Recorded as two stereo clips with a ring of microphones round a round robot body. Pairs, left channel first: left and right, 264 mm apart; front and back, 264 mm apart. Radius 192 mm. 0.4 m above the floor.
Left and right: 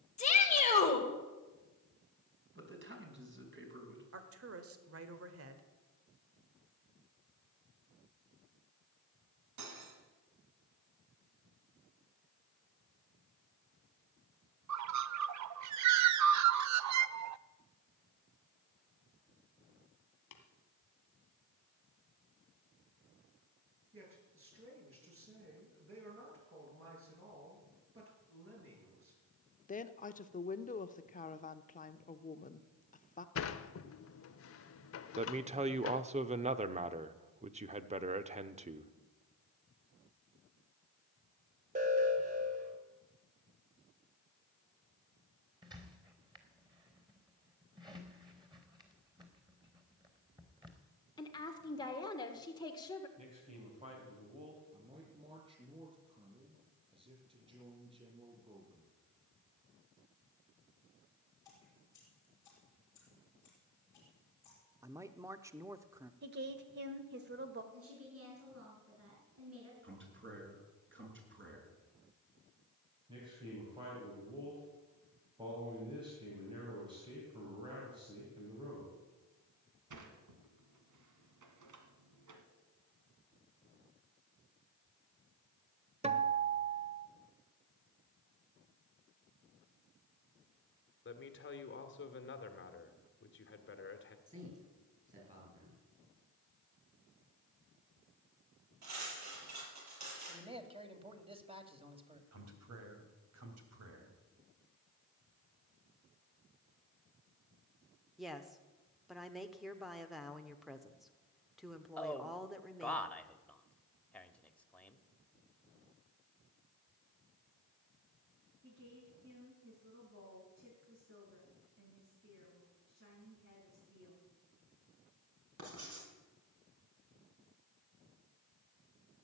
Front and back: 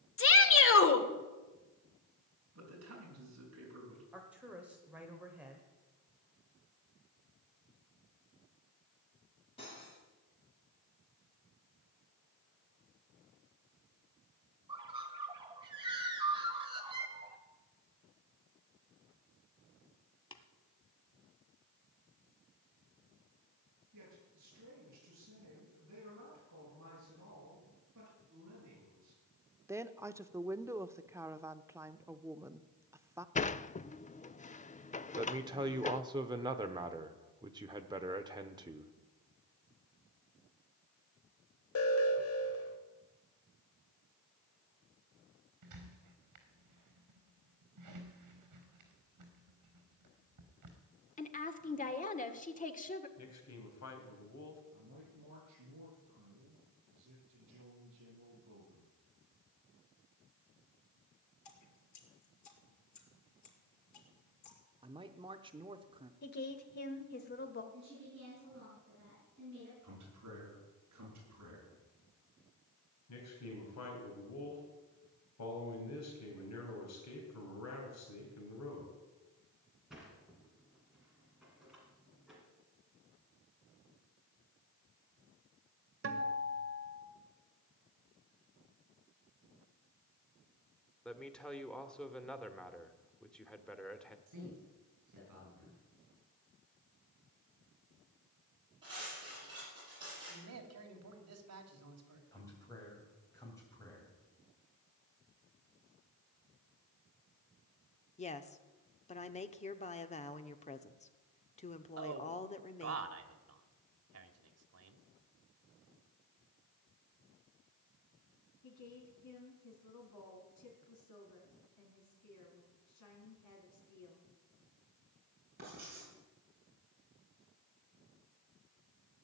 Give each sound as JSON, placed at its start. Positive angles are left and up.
{"t": 0.2, "sound": "a shout", "azimuth_deg": 25, "distance_m": 1.8}
{"t": 2.5, "sound": "a man speaking", "azimuth_deg": -135, "distance_m": 4.5}
{"t": 4.1, "sound": "a woman speaking", "azimuth_deg": -95, "distance_m": 1.4}
{"t": 9.6, "sound": "cutlery clinking", "azimuth_deg": -75, "distance_m": 3.0}
{"t": 14.7, "sound": "a bird", "azimuth_deg": -105, "distance_m": 0.5}
{"t": 20.3, "sound": "tapping", "azimuth_deg": 70, "distance_m": 2.0}
{"t": 23.9, "sound": "a man speaking", "azimuth_deg": -125, "distance_m": 8.0}
{"t": 29.7, "sound": "a woman speaking", "azimuth_deg": 110, "distance_m": 0.9}
{"t": 33.4, "sound": "a sliding door", "azimuth_deg": 60, "distance_m": 0.7}
{"t": 35.2, "sound": "a man speaking", "azimuth_deg": -125, "distance_m": 0.9}
{"t": 41.8, "sound": "an alarm", "azimuth_deg": -25, "distance_m": 1.5}
{"t": 45.6, "sound": "a squeak", "azimuth_deg": -165, "distance_m": 3.5}
{"t": 51.2, "sound": "a woman speaking", "azimuth_deg": 25, "distance_m": 1.5}
{"t": 53.2, "sound": "a man speaking", "azimuth_deg": -20, "distance_m": 3.5}
{"t": 54.7, "sound": "a man speaking", "azimuth_deg": -160, "distance_m": 7.0}
{"t": 61.5, "sound": "dripping", "azimuth_deg": 10, "distance_m": 4.0}
{"t": 64.8, "sound": "a man speaking", "azimuth_deg": -150, "distance_m": 0.8}
{"t": 66.2, "sound": "a woman speaking", "azimuth_deg": -45, "distance_m": 1.4}
{"t": 67.7, "sound": "a woman speaking", "azimuth_deg": -120, "distance_m": 7.0}
{"t": 69.8, "sound": "a man speaking", "azimuth_deg": -135, "distance_m": 6.0}
{"t": 73.1, "sound": "a man speaking", "azimuth_deg": -15, "distance_m": 3.5}
{"t": 79.9, "sound": "a sliding door", "azimuth_deg": -90, "distance_m": 1.9}
{"t": 86.0, "sound": "a guitar", "azimuth_deg": -155, "distance_m": 1.4}
{"t": 91.0, "sound": "a man speaking", "azimuth_deg": 85, "distance_m": 1.7}
{"t": 94.3, "sound": "a man speaking", "azimuth_deg": -155, "distance_m": 8.5}
{"t": 98.8, "sound": "cutlery clinking", "azimuth_deg": -100, "distance_m": 6.5}
{"t": 100.3, "sound": "a man speaking", "azimuth_deg": -160, "distance_m": 2.5}
{"t": 102.3, "sound": "a man speaking", "azimuth_deg": -80, "distance_m": 3.0}
{"t": 108.2, "sound": "a woman speaking", "azimuth_deg": 0, "distance_m": 0.9}
{"t": 112.0, "sound": "a man speaking", "azimuth_deg": 175, "distance_m": 1.6}
{"t": 118.6, "sound": "a woman speaking", "azimuth_deg": -30, "distance_m": 4.5}
{"t": 125.6, "sound": "writing", "azimuth_deg": -115, "distance_m": 5.5}